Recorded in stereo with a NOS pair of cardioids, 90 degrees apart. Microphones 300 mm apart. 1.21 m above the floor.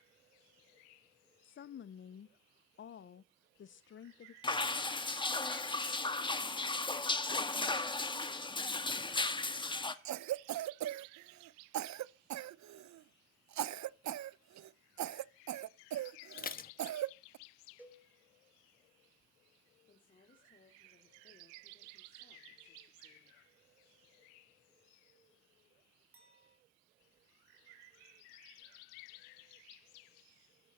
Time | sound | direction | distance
1.4 | a woman speaking | 40° left | 0.7 m
4.4 | dripping | 15° left | 1.5 m
10.1 | a cough | 65° right | 0.7 m
16.4 | dishes clattering | 30° left | 1.3 m
17.8 | a cowbell | 5° right | 6.5 m
19.8 | a woman speaking | 25° left | 3.5 m
26.1 | a clink | 45° right | 6 m